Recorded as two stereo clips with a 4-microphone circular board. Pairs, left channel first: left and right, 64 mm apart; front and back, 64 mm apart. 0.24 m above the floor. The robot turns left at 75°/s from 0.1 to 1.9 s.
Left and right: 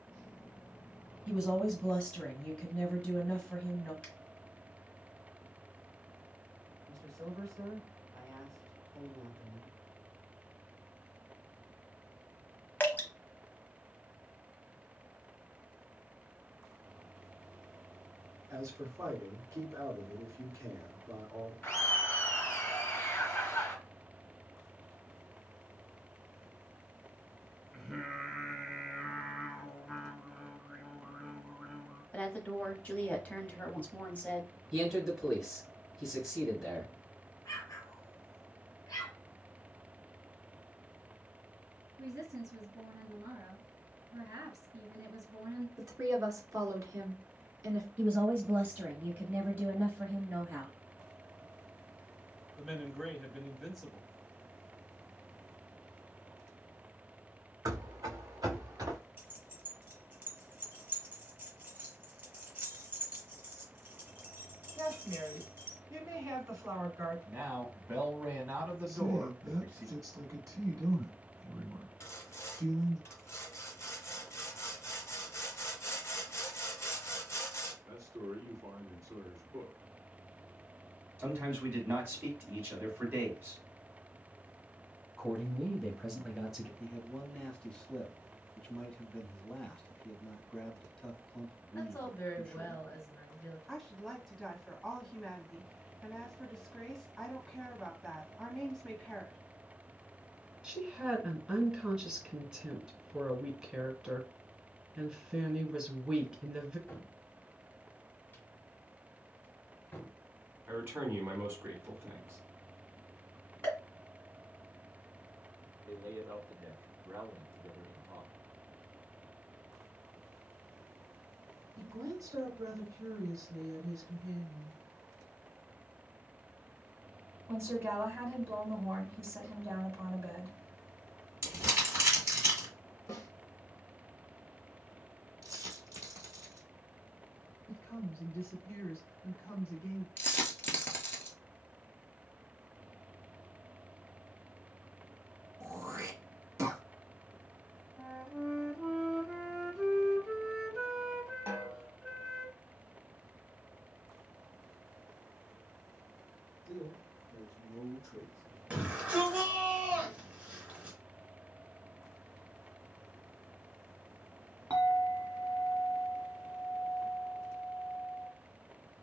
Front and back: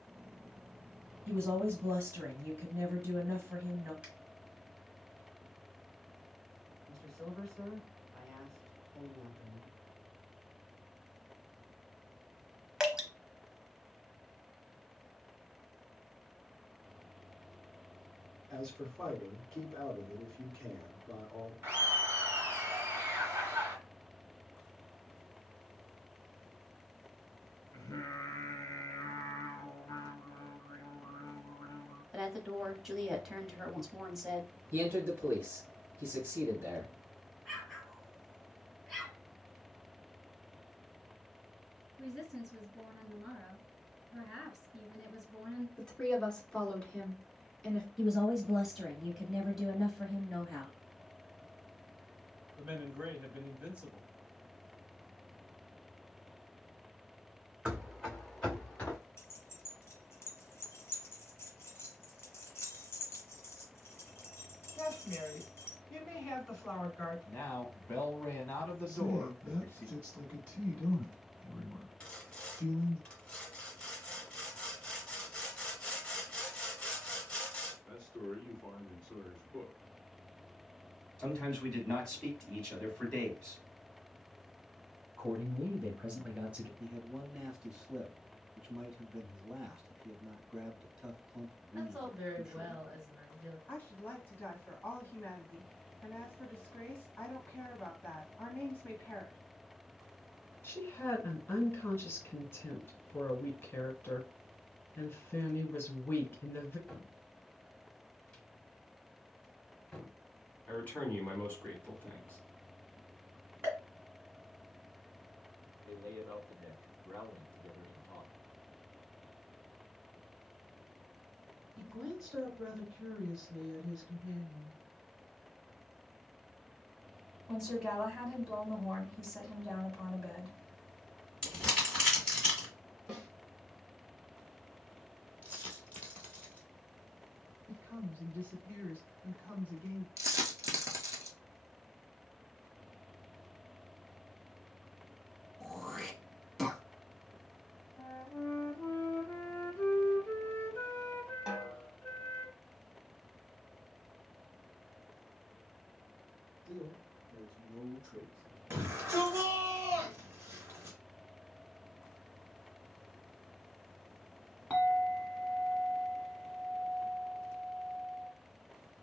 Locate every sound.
1.3 s a woman speaking: 155° right, 1.6 m; by 3.9 s 155° left, 1.6 m
4.0 s a finger snap: 130° left, 1.4 m
6.9 s a man speaking: 80° right, 2.5 m
12.8 s dripping: 105° left, 0.8 m
18.5 s a man speaking: 80° right, 1.7 m
21.6 s laughter: 135° left, 2 m
27.7 s singing: 5° right, 0.7 m
32.1 s a woman speaking: 100° left, 1.0 m
34.7 s a man speaking: straight behind, 1.4 m
37.5 s an explosion: 95° left, 1.7 m
42.0 s a woman speaking: 90° right, 2.5 m
45.8 s a woman speaking: 75° right, 1.8 m
48.0 s a woman speaking: 100° right, 1.0 m
52.6 s a man speaking: 175° right, 1.0 m
57.6 s running footsteps: 110° right, 0.8 m; by 59.0 s 65° right, 1.6 m
59.2 s keys jangling: 40° right, 1.3 m
64.8 s a woman speaking: 80° right, 2.5 m
67.3 s a man speaking: 40° right, 1.6 m
68.9 s a man speaking: 75° right, 2.5 m
72.0 s sawing: 70° left, 1.0 m
77.8 s a man speaking: 80° right, 1.8 m
81.2 s a man speaking: 70° right, 2.0 m
85.2 s a man speaking: 175° right, 1.0 m
86.8 s a man speaking: 125° left, 0.9 m
91.7 s a woman speaking: 100° left, 2 m
93.7 s a woman speaking: 5° right, 1.6 m
100.6 s a woman speaking: 20° right, 1.4 m
106.9 s a cupboard door: 75° left, 1.1 m
110.7 s a man speaking: 55° right, 2 m
113.6 s a pop: 130° left, 2 m
115.8 s a man speaking: 60° right, 1.5 m
121.8 s a woman speaking: 85° right, 2 m
127.5 s a woman speaking: 90° right, 1.9 m
131.4 s crumpling: 75° right, 2.0 m
133.1 s a snare drum: 100° left, 1.1 m
135.4 s a dropped coin: 70° right, 1.8 m
137.7 s a woman speaking: 125° left, 2 m
140.2 s a dropped coin: 145° left, 0.9 m
145.6 s throat clearing: 90° right, 0.8 m
148.0 s a flute: 20° right, 0.7 m
151.5 s a snare drum: 110° right, 0.8 m
156.7 s a man speaking: 110° left, 1.3 m
158.7 s a shout: 155° right, 1.2 m
164.7 s a clink: 75° right, 1.4 m